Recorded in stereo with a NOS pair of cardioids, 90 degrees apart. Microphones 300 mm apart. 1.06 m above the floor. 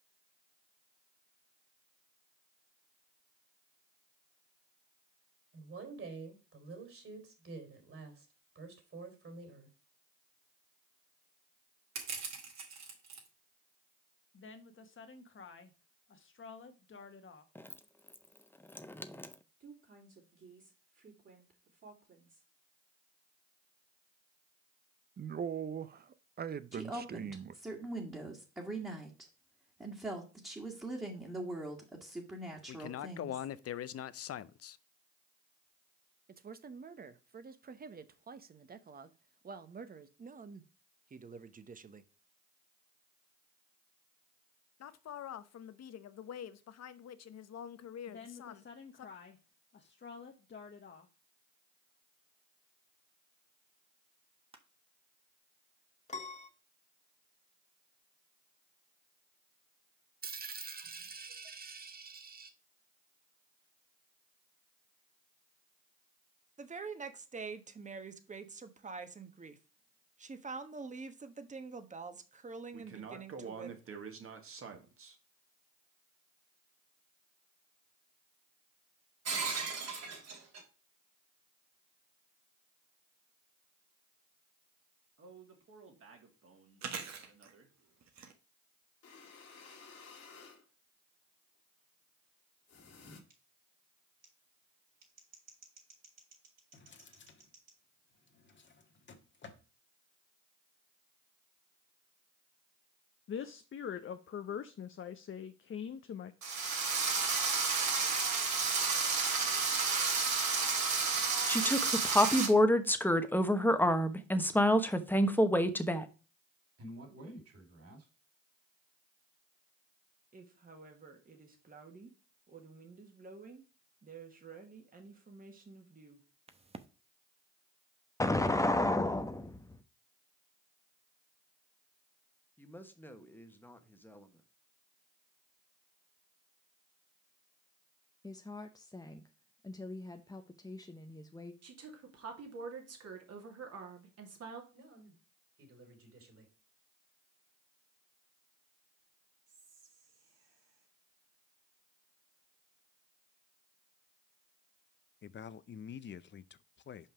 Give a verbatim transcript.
And one day the little shoots did at last burst forth from the earth. Then, with a sudden cry, Astrella darted off. Two kinds of geese frequent the Falklands. No, I had been staying with... She opened certain windows every night and felt that she was living in the world of supernatural things. We cannot things. go on if there is not silence. It's worse than murder, for it is prohibited twice in the Decalogue, while murder is none, he delivered judicially. Not far off from the beating of the waves behind which in his long career then the sun... Then with a sudden cry, Astrella darted off. The very next day, to Mary's great surprise and grief, she found the leaves of the dingle bells curling we and beginning to... We cannot go on wither. if there is not silence. Oh, the poor old bag of bones, another. This spirit of perverseness, I say, came to my... She took her poppy-bordered skirt over her arm and smiled her thankful way to bed. In what way? Trigger asked. If, however, it is cloudy or the wind is blowing, there is rarely any formation of dew. You must know it is not his element. His heart sank until he had palpitation in his waist. She took her poppy-bordered skirt over her arm and smiled. None, he delivered judicially. A battle immediately took place.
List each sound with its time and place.
5.5 s a woman speaking: 45° right, 3.5 m
11.9 s crushing: 65° right, 3 m
14.3 s a woman speaking: 45° left, 1.4 m
17.6 s dripping: 5° left, 0.6 m
19.6 s a woman speaking: 50° right, 3 m
25.2 s a man speaking: 35° right, 0.6 m
26.7 s a woman speaking: 10° right, 1.9 m
32.7 s a man speaking: 55° left, 0.6 m
36.3 s a woman speaking: 30° right, 0.9 m
40.2 s a man speaking: 30° right, 0.9 m
44.8 s a woman speaking: 60° left, 0.9 m
48.1 s a woman speaking: 40° left, 1.0 m
54.5 s crushing: 20° right, 1.4 m
56.1 s a piano: 25° left, 0.9 m
60.2 s a dropped coin: 30° right, 1.1 m
66.6 s a woman speaking: 25° right, 1.2 m
72.7 s a man speaking: 50° right, 1.9 m
79.2 s breaking glass: 55° right, 3 m
85.2 s a man speaking: 50° right, 2.5 m
86.8 s chewing: 65° right, 1.6 m
89.0 s breathing: 55° left, 2 m
93.3 s scissors: 55° right, 3.5 m
96.7 s a drawer: 40° left, 1.4 m
103.3 s a woman speaking: 45° left, 0.6 m
106.4 s a drill: 70° right, 3 m
111.5 s a woman speaking: 5° left, 1.1 m
116.8 s a man speaking: 50° right, 3.5 m
120.3 s a woman speaking: 30° right, 1.7 m
126.5 s a crack: 20° right, 0.7 m
128.2 s an explosion: 10° left, 0.7 m
132.6 s a woman speaking: 5° left, 1.2 m
138.2 s a woman speaking: 15° left, 0.7 m
141.6 s a woman speaking: 55° right, 2.5 m
144.7 s a man speaking: 45° right, 3.5 m
149.5 s whispering: 60° right, 2 m
155.2 s a man speaking: 40° left, 0.5 m